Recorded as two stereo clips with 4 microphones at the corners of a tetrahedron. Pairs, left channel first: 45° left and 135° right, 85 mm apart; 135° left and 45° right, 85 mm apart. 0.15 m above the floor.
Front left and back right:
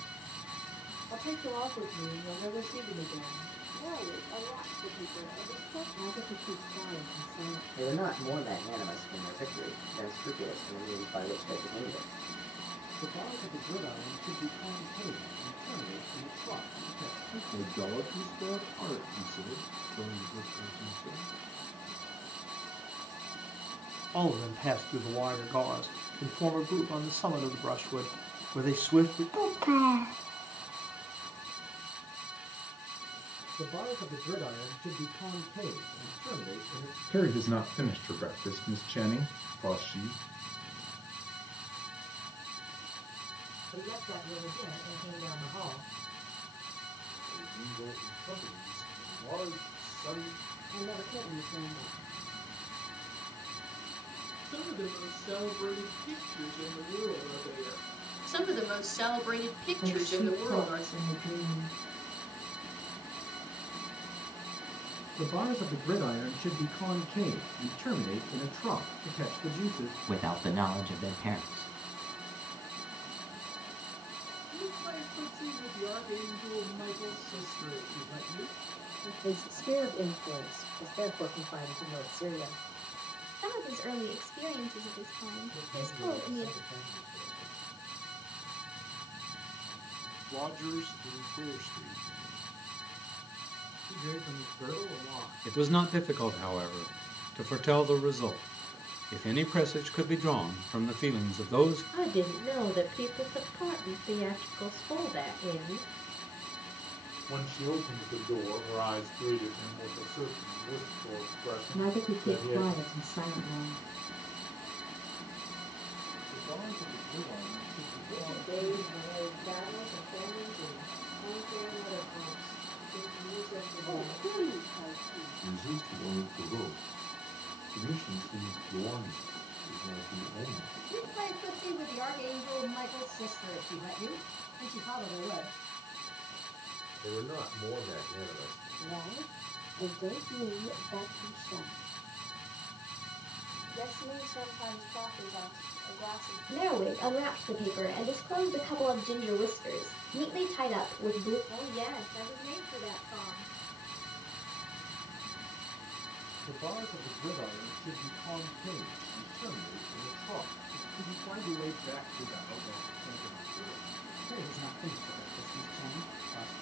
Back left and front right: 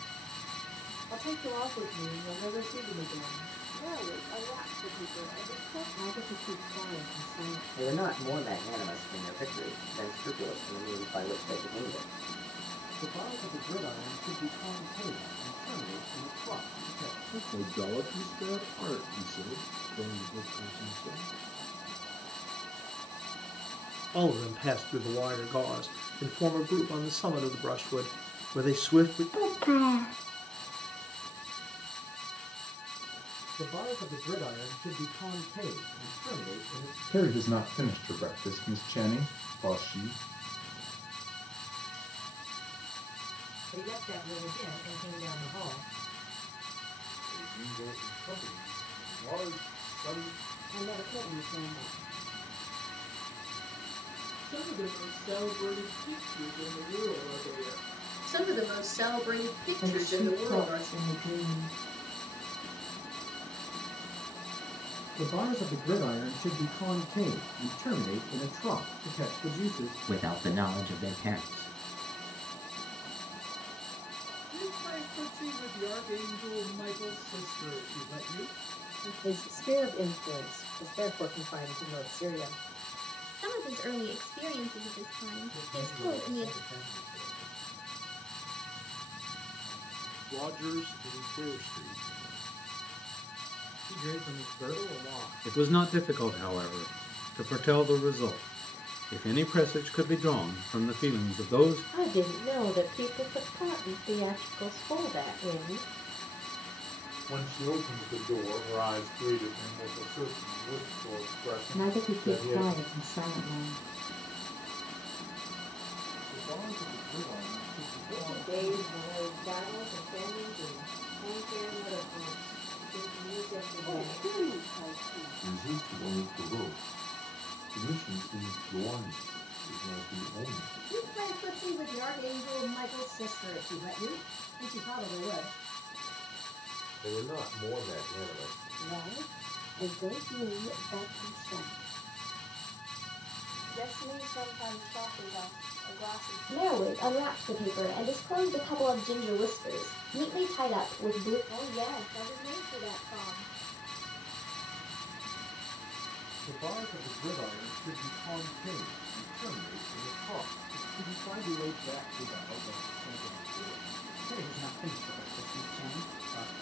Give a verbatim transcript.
I'll take you off with me and you'll never see them again. Really? A rat could be good. I get to keep quiet and silent. They were not more magnanimous in their victory than scrupulous in the means by which they gained it. The bars of the gridiron should be concave and terminate in the crux of the pit. Idolatrous bad art, he said, throwing the book onto his desk. All of them passed through the wire gauze and form a group on the summit of the brushwood, where they swiftly... The bars of the gridiron should be concave and terminate in a... Terry has not finished her breakfast, Miss Channing, boss she. He left that room again and came down the hall. They do work in companies, large, sunny... I never could understand that. Some of the most celebrated pictures in the world are there. Some of the most celebrated pictures in the world are in the dream. The bars of the gridiron should be concave and terminate in a trough to catch the juices without the knowledge of their parents. I put you with the Archangel Michael's sister if she'd let you. His sphere of influence was therefore confined to North Syria. Some of his early experiences of this kind he has told in the... Rogers in Queer Street. He drank from his girdle a lot. It was not difficult, however, to foretell the result, if any presage could be drawn from the feelings of those... I didn't know that people took part in theatrical school that end. When she opened the door, her eyes greeted him with a certain wistful expression. And I get to keep quiet and silent now. The bars of the gridiron should be called... Richard gaze in the way saddles and standings and fanfare and other pomps seem to use yesterday. Oh, very spicy. Resisted only provoked. Submission seems glorious. It's not the only. You'd play footsie with the Archangel Michael's sister if she'd let you, and she probably would. They were not more magnanimous. Well, I don't mean that himself. Destiny sometimes softens us a glass of... Merriwig unwrapped the paper and disclosed a couple of ginger whiskers, neatly tied up with blue... Oh yes, I was made for that song. The bars of the gridiron should be concave and terminate in a trough. Could you find your way back to the outlet? Terry has not finished her breakfast, Miss Channing.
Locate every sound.
1.1 s a woman speaking: 85° left, 6 m
3.7 s a woman speaking: 75° left, 7 m
6.0 s a woman speaking: 95° left, 5.5 m
7.8 s a man speaking: 80° left, 5.5 m
13.0 s a man speaking: 75° left, 4.5 m
17.3 s a man speaking: 55° left, 1.3 m
24.1 s a man speaking: 110° right, 1.1 m
29.3 s a child speaking: 175° right, 0.8 m
33.6 s a man speaking: 75° left, 5 m
37.1 s a man speaking: 110° left, 2.5 m
43.7 s a man speaking: 160° right, 2.5 m
47.3 s a man speaking: 105° left, 4.5 m
50.7 s a woman speaking: 105° left, 5.5 m
54.4 s a woman speaking: 135° left, 3 m
58.3 s a woman speaking: 40° right, 1.7 m
59.8 s a woman speaking: 90° left, 2.5 m
65.2 s a man speaking: 115° left, 2.5 m
70.1 s a man speaking: 80° right, 1.5 m
74.5 s a woman speaking: 150° right, 1.8 m
79.2 s a woman speaking: 95° left, 6 m
83.4 s a woman speaking: 110° right, 1.3 m
85.5 s a man speaking: 110° left, 4.5 m
90.3 s a man speaking: 65° right, 1.2 m
93.9 s a man speaking: 155° right, 1.6 m
95.5 s a man speaking: 125° left, 1.0 m
101.9 s a woman speaking: 110° left, 3 m
107.3 s a man speaking: 85° left, 4 m
111.7 s a woman speaking: 90° left, 2 m
116.3 s a man speaking: 75° left, 7 m
118.1 s a woman speaking: 65° left, 2 m
123.8 s a woman speaking: 95° left, 6 m
125.4 s a man speaking: 90° left, 3.5 m
130.9 s a woman speaking: 115° left, 1.8 m
137.0 s a man speaking: 175° right, 2.0 m
138.8 s a woman speaking: 95° left, 5.5 m
143.7 s a woman speaking: 90° left, 6.5 m
146.5 s a woman speaking: 115° left, 4 m
151.5 s a woman speaking: 115° left, 3 m
156.5 s a man speaking: 80° left, 5 m
161.0 s a man speaking: 105° left, 2.5 m
164.3 s a man speaking: 65° left, 3.5 m